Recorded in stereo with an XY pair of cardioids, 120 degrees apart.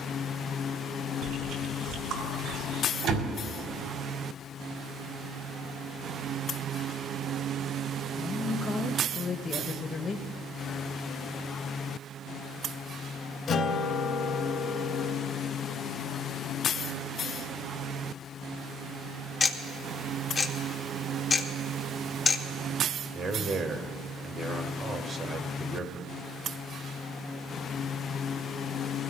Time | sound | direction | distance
1.2 | chewing | 70° right | 4.5 m
3.0 | a door slam | 70° right | 3.5 m
8.2 | a woman speaking | 40° left | 1.1 m
13.5 | a guitar | 50° left | 2 m
19.4 | ticking | 30° left | 1.0 m
23.1 | a man speaking | 40° right | 2.0 m